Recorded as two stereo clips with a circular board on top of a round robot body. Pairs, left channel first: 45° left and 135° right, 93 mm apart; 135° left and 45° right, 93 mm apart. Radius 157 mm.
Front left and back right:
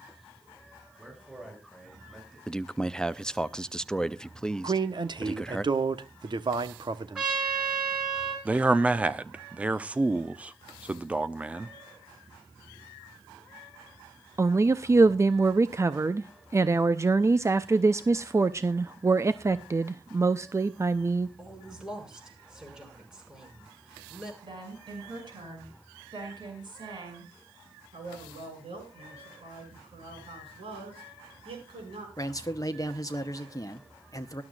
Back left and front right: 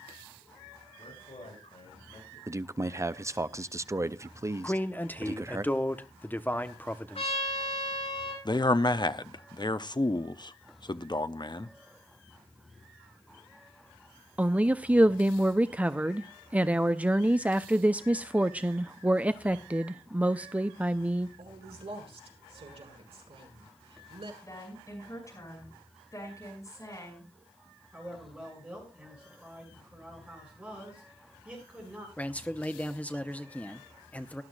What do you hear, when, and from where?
1.0 s a man speaking: 145° left, 7.5 m; by 2.4 s 140° left, 8 m
2.5 s a man speaking: 30° right, 0.8 m
4.6 s a man speaking: 160° right, 1.1 m
7.2 s a trumpet: 140° left, 8 m
8.4 s a man speaking: 150° left, 0.9 m
14.4 s a woman speaking: 110° right, 0.8 m
21.4 s a man speaking: 55° right, 6 m
24.4 s a woman speaking: 170° right, 6 m
27.9 s a man speaking: 125° right, 10 m
32.2 s a man speaking: 65° left, 1.0 m